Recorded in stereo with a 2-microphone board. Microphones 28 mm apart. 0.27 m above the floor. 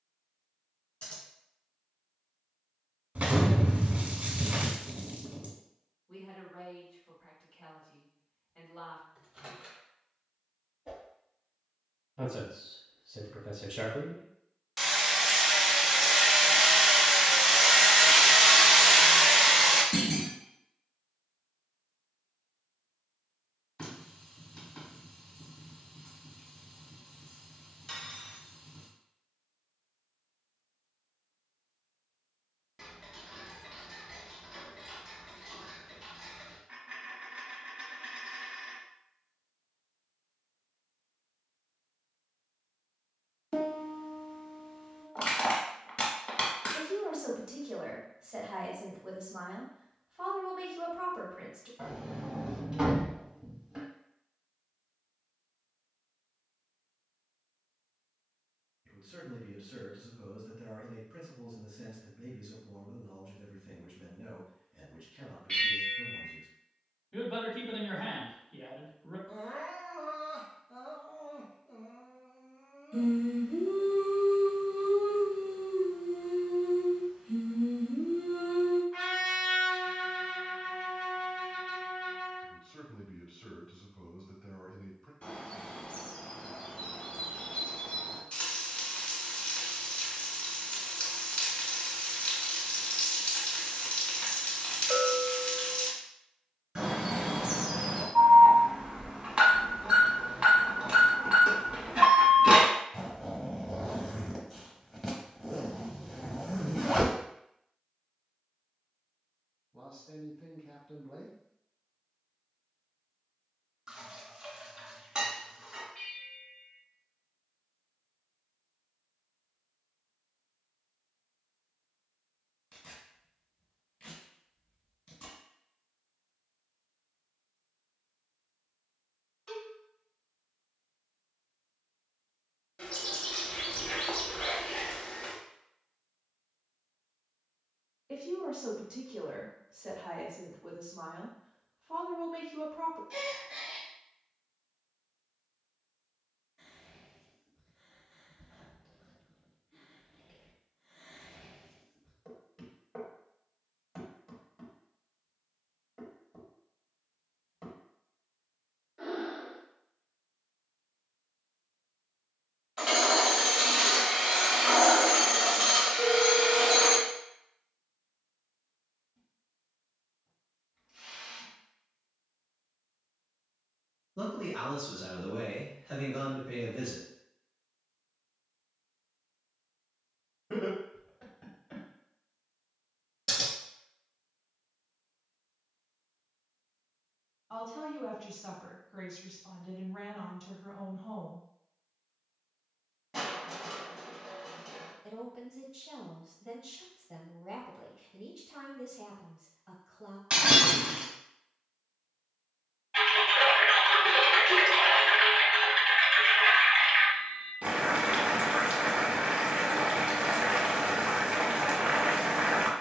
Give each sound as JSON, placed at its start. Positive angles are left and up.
{"t": 1.0, "sound": "scissors", "side_deg": 50, "distance_m": 1.1}
{"t": 3.1, "sound": "an explosion", "side_deg": -75, "distance_m": 0.6}
{"t": 6.1, "sound": "a woman speaking", "side_deg": 35, "distance_m": 1.2}
{"t": 9.2, "sound": "a microwave", "side_deg": -30, "distance_m": 1.0}
{"t": 10.8, "sound": "a whoosh", "side_deg": -15, "distance_m": 1.6}
{"t": 12.2, "sound": "a man speaking", "side_deg": -25, "distance_m": 1.1}
{"t": 14.8, "sound": "hammering", "side_deg": 0, "distance_m": 0.7}
{"t": 19.9, "sound": "a clunk", "side_deg": 10, "distance_m": 1.1}
{"t": 23.8, "sound": "a running tap", "side_deg": 35, "distance_m": 1.2}
{"t": 27.9, "sound": "cutlery clinking", "side_deg": 30, "distance_m": 0.8}
{"t": 32.8, "sound": "ticking", "side_deg": -10, "distance_m": 0.7}
{"t": 36.7, "sound": "a dropped coin", "side_deg": -40, "distance_m": 0.9}
{"t": 43.5, "sound": "a piano", "side_deg": 35, "distance_m": 1.0}
{"t": 45.1, "sound": "crushing", "side_deg": 40, "distance_m": 0.8}
{"t": 46.7, "sound": "a woman speaking", "side_deg": -25, "distance_m": 1.2}
{"t": 51.8, "sound": "a sliding door", "side_deg": -25, "distance_m": 1.2}
{"t": 58.9, "sound": "a man speaking", "side_deg": -35, "distance_m": 1.1}
{"t": 65.5, "sound": "a bell", "side_deg": 45, "distance_m": 1.2}
{"t": 67.1, "sound": "a man speaking", "side_deg": 5, "distance_m": 1.7}
{"t": 69.3, "sound": "crying", "side_deg": 60, "distance_m": 1.0}
{"t": 72.9, "sound": "singing", "side_deg": -15, "distance_m": 0.9}
{"t": 78.9, "sound": "a trumpet", "side_deg": 0, "distance_m": 1.5}
{"t": 82.4, "sound": "a man speaking", "side_deg": 25, "distance_m": 1.9}
{"t": 85.2, "sound": "a bird", "side_deg": 60, "distance_m": 0.6}
{"t": 88.3, "sound": "frying", "side_deg": 50, "distance_m": 0.8}
{"t": 94.9, "sound": "a bell", "side_deg": -25, "distance_m": 0.9}
{"t": 96.8, "sound": "a bird", "side_deg": -30, "distance_m": 1.4}
{"t": 98.2, "sound": "an alarm", "side_deg": -35, "distance_m": 1.1}
{"t": 102.9, "sound": "a zipper", "side_deg": 5, "distance_m": 0.8}
{"t": 109.7, "sound": "a man speaking", "side_deg": 20, "distance_m": 1.2}
{"t": 113.9, "sound": "dishes clattering", "side_deg": -30, "distance_m": 0.7}
{"t": 116.0, "sound": "a bell", "side_deg": 45, "distance_m": 1.2}
{"t": 122.7, "sound": "tearing paper", "side_deg": 45, "distance_m": 1.4}
{"t": 129.5, "sound": "a cowbell", "side_deg": 20, "distance_m": 1.4}
{"t": 132.8, "sound": "a bird", "side_deg": 45, "distance_m": 0.7}
{"t": 138.1, "sound": "a woman speaking", "side_deg": -25, "distance_m": 1.1}
{"t": 143.1, "sound": "a gasp", "side_deg": -30, "distance_m": 0.9}
{"t": 146.6, "sound": "whispering", "side_deg": 10, "distance_m": 1.0}
{"t": 152.2, "sound": "knocking", "side_deg": 20, "distance_m": 0.8}
{"t": 159.0, "sound": "breathing", "side_deg": -10, "distance_m": 0.8}
{"t": 162.8, "sound": "hammering", "side_deg": -10, "distance_m": 1.6}
{"t": 166.0, "sound": "a phone ringing", "side_deg": -10, "distance_m": 1.0}
{"t": 169.2, "sound": "a splash", "side_deg": -20, "distance_m": 1.5}
{"t": 174.2, "sound": "a man speaking", "side_deg": -15, "distance_m": 1.1}
{"t": 180.5, "sound": "laughter", "side_deg": 30, "distance_m": 1.4}
{"t": 183.3, "sound": "scissors", "side_deg": 5, "distance_m": 0.7}
{"t": 187.5, "sound": "a woman speaking", "side_deg": 5, "distance_m": 1.3}
{"t": 193.1, "sound": "crushing", "side_deg": 0, "distance_m": 0.6}
{"t": 195.0, "sound": "a woman speaking", "side_deg": -25, "distance_m": 1.0}
{"t": 200.3, "sound": "breaking glass", "side_deg": -50, "distance_m": 0.9}
{"t": 202.9, "sound": "typing on a keyboard", "side_deg": 0, "distance_m": 0.9}
{"t": 207.6, "sound": "boiling", "side_deg": -70, "distance_m": 0.7}